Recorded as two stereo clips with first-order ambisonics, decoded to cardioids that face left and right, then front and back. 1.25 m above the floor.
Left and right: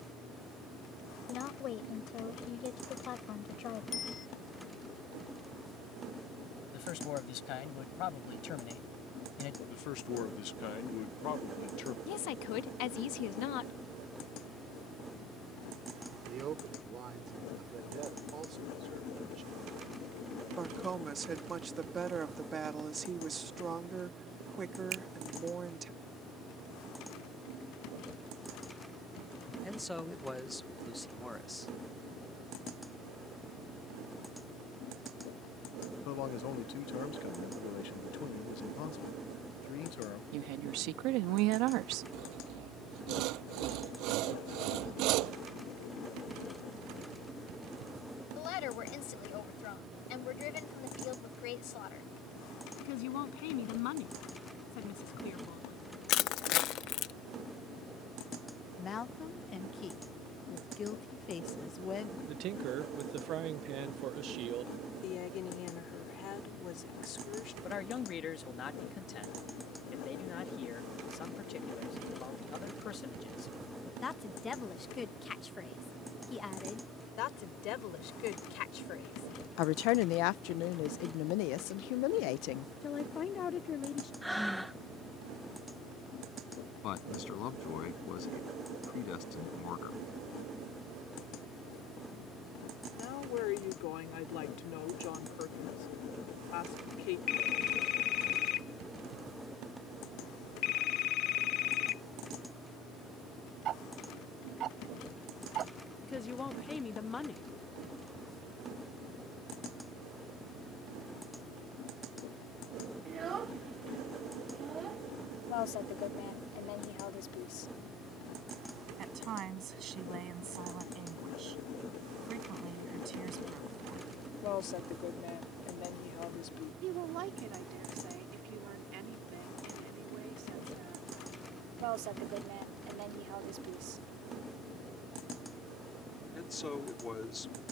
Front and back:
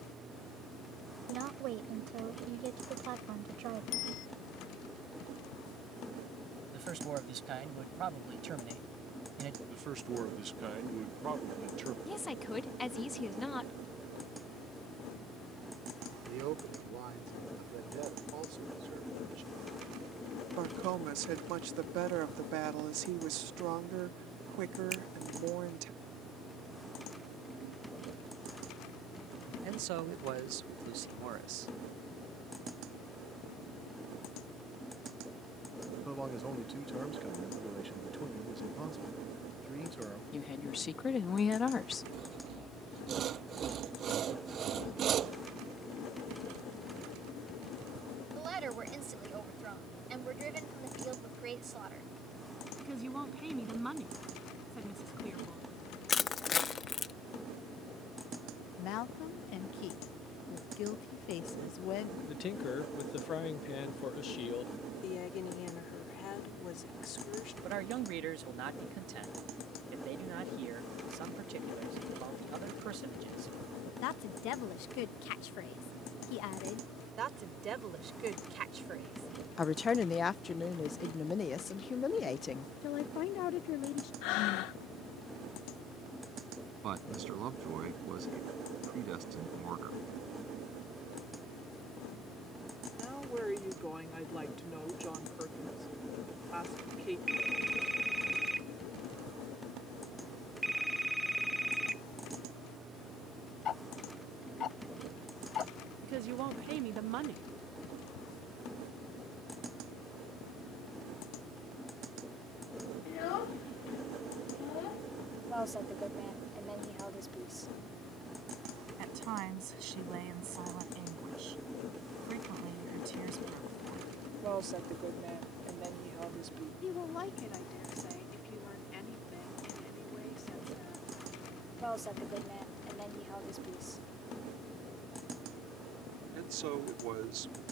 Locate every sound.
1.3 s a woman speaking: 140° left
3.9 s a bicycle bell: 30° left
6.7 s a man speaking: 125° left
9.7 s a man speaking: 120° left
12.1 s a woman speaking: 80° left
16.3 s a man speaking: 150° right
20.6 s a woman speaking: 160° right
24.9 s a finger snap: 115° right
29.6 s a man speaking: 175° left
36.0 s a man speaking: 100° left
40.3 s a woman speaking: 70° right
42.1 s sawing: 125° right
48.4 s a woman speaking: 115° left
52.8 s a woman speaking: 95° left
56.1 s crushing: 65° left
58.8 s a woman speaking: 30° left
62.3 s a man speaking: 50° right
65.0 s a woman speaking: 45° left
67.6 s a man speaking: 145° left
74.0 s a woman speaking: 20° left
77.2 s a woman speaking: 120° left
79.6 s a woman speaking: 70° left
82.8 s a woman speaking: 30° left
84.2 s breathing: straight ahead
86.8 s a man speaking: 130° left
92.9 s a woman speaking: 90° left
97.3 s a phone ringing: 90° left
103.7 s ticking: 50° right
106.0 s a woman speaking: 160° left
113.0 s a child speaking: 25° right
115.5 s a woman speaking: 95° left
119.0 s a woman speaking: 145° right
124.4 s a woman speaking: 125° left
126.8 s a woman speaking: 60° right
131.8 s a woman speaking: 95° right
136.3 s a man speaking: 165° left